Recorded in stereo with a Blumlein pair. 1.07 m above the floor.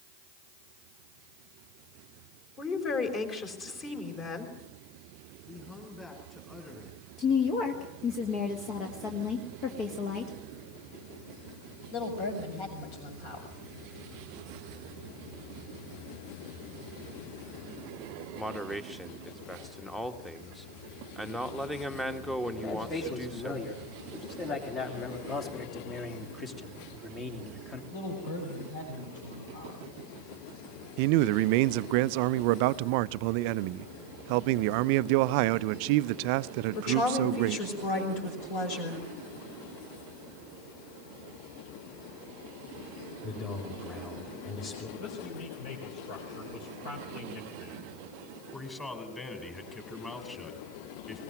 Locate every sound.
2.6 s a woman speaking: 30° left, 4 m
5.5 s a man speaking: 15° left, 4 m
7.2 s a woman speaking: 35° left, 1.7 m
11.9 s a woman speaking: 50° left, 6.5 m
18.4 s a man speaking: 5° left, 1.5 m
22.6 s a man speaking: 35° left, 3.5 m
25.3 s a man speaking: 25° left, 2.5 m
27.9 s a woman speaking: 65° left, 6 m
31.0 s a man speaking: 45° right, 0.5 m
36.8 s a woman speaking: 50° left, 5 m
43.2 s a man speaking: 35° left, 4.5 m
45.0 s a man speaking: 50° left, 4 m
48.5 s a man speaking: 15° left, 3.5 m